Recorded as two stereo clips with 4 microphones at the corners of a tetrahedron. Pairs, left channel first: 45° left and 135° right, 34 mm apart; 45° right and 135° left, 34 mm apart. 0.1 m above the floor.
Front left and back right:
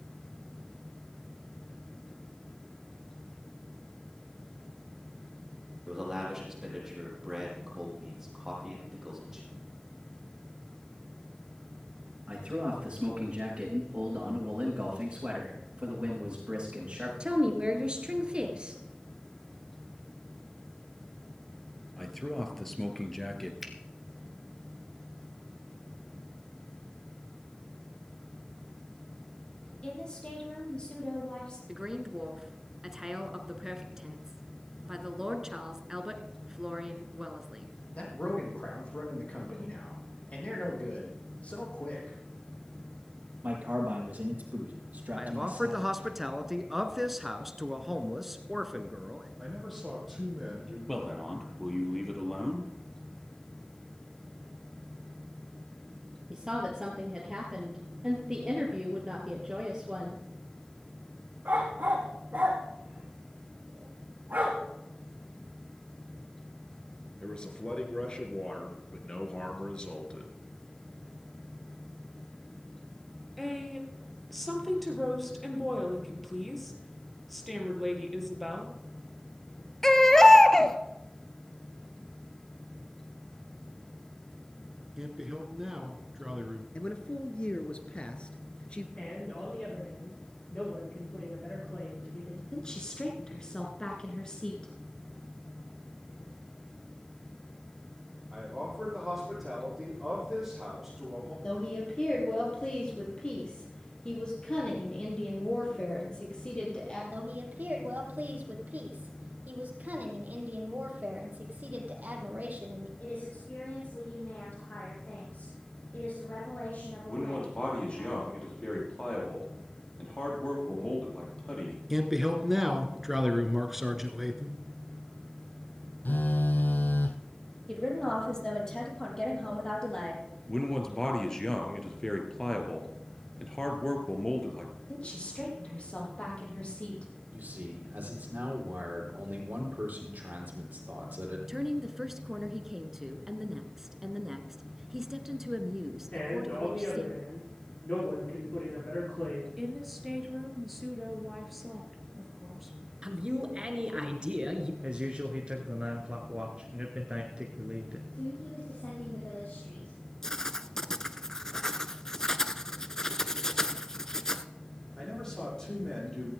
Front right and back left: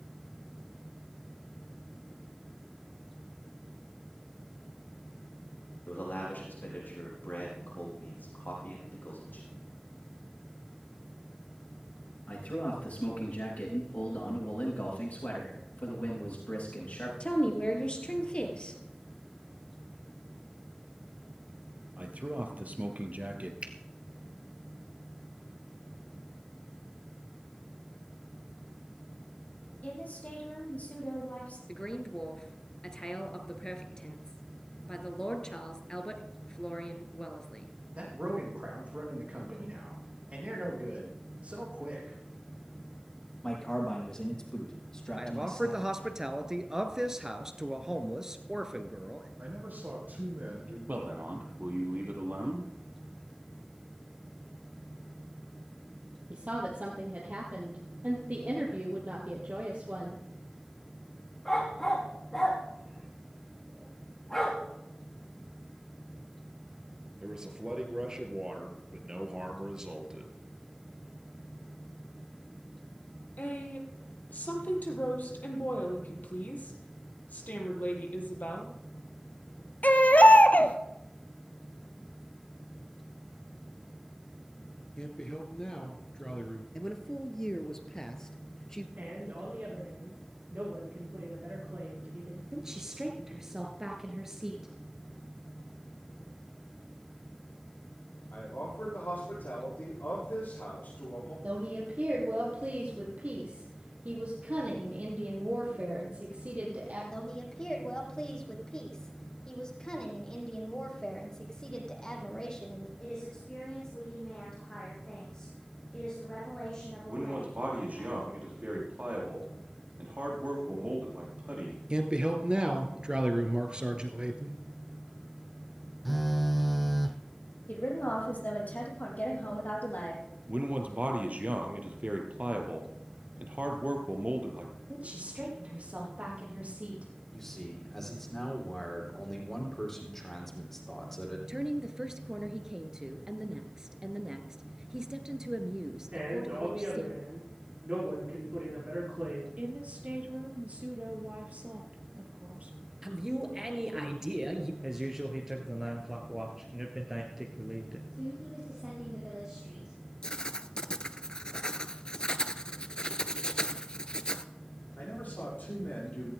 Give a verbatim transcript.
It was a lavish expenditure of bread and cold meats, coffee and pickles and cheese. I threw off the smoking jacket and pulled on a woolen golfing sweater, for the wind was brisk and sharp. Tell me where your string fits. I threw off the smoking jacket. In the stateroom, Masuda watched The Green Dwarf, A Tale of the Perfect Tense, by the Lord Charles Albert Florian Wellesley. That Rogan crowd's running the company now, and they're no good. So quick. My carbine was in its boot, strapped. I have offered the hospitality of this house to a homeless orphan girl. I never saw two men. Well then, Aunt, will you leave it alone? He saw that something had happened, and that the interview would not be a joyous one. There was a flooding rush of water, but no harm resulted. A something to roast and boil, if you please, stammered Lady Isabel. Can't be helped now, Trolley Room. And when a full year was past, she... And on the other hand, no one can put in a better claim to be the... Then she straightened herself back in her seat. I have offered the hospitality of this house to a... Though he appeared well pleased with peace, he was cunning in Indian warfare and succeeded to add... Though he appeared well pleased with peace, he was cunning in Indian warfare and succeeded to admiration in the... It is experience leading man to higher things. It is the revelation of... When one's body is young, it is very pliable, and hard work will mold it like putty. Can't be helped now, Trolley Room, Mark Sergeant Lathan. He'd ridden off as though intent upon getting home without delay. When one's body is young, it is very pliable, and hard work will mold it like... Then she straightened herself back in her seat. You see, as it's now wired, only one person transmits thoughts at a... Turning the first corner he came to, and the next, and the next, he stepped into a mews. And on the other hand, no one can put in a better claim. In the stateroom, the pseudo-wife slept, of course. Have you any idea? As usual, he took the nine o'clock watch, and at midnight Dick relieved it. Soon he was descending the village street. I never saw two men do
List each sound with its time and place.
5.9 s a man speaking: 60° right, 5 m
12.3 s a man speaking: 80° right, 7 m
17.2 s a woman speaking: 90° right, 2.5 m
22.0 s a man speaking: 125° left, 1.9 m
23.6 s a finger snap: 145° left, 1.4 m
29.8 s a woman speaking: 10° right, 4.5 m
31.7 s a woman speaking: 85° right, 1.4 m
38.0 s a man speaking: 90° left, 5 m
43.4 s a man speaking: 115° right, 3.5 m
45.2 s a man speaking: 150° left, 1.1 m
49.4 s a man speaking: 130° left, 3.5 m
50.9 s a man speaking: 125° left, 3 m
56.3 s a woman speaking: 155° left, 2.5 m
61.5 s a dog barking: 125° right, 3.5 m
67.2 s a man speaking: 80° left, 2 m
73.4 s a woman speaking: 40° right, 3 m
79.8 s a baby crying: 30° right, 0.9 m
85.0 s a man speaking: 75° right, 1.4 m
86.8 s a man speaking: 20° left, 1.5 m
89.0 s a man speaking: 95° left, 8 m
92.5 s a woman speaking: 75° left, 1.3 m
98.3 s a man speaking: 45° right, 6.5 m
101.4 s a woman speaking: 100° left, 3 m
107.1 s a woman speaking: 115° right, 3.5 m
113.0 s a woman speaking: 20° left, 4.5 m
117.1 s a man speaking: 100° left, 5.5 m
121.9 s a man speaking: 150° left, 1.6 m
126.0 s a phone buzzing: 45° left, 0.9 m
127.7 s a woman speaking: 20° right, 4.5 m
130.5 s a man speaking: 110° left, 1.9 m
134.9 s a woman speaking: 90° left, 5 m
137.3 s a man speaking: 125° right, 4 m
141.5 s a woman speaking: 165° left, 1.1 m
146.1 s a man speaking: 85° left, 7 m
149.6 s a woman speaking: 135° left, 1.6 m
153.0 s a man speaking: 170° right, 2 m
154.8 s a man speaking: 160° right, 1.4 m
158.1 s a woman speaking: 60° left, 4.5 m
160.2 s writing: 10° right, 0.6 m
165.0 s a man speaking: 25° right, 7 m